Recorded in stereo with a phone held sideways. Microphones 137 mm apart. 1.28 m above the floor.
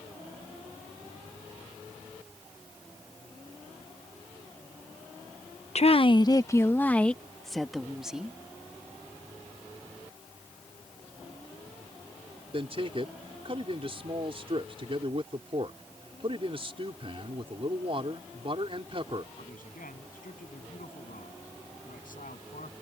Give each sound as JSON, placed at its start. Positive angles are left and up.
{"t": 5.8, "sound": "a woman speaking", "side_deg": 55}
{"t": 12.5, "sound": "a man speaking", "side_deg": -45}
{"t": 19.4, "sound": "a man speaking", "side_deg": 85}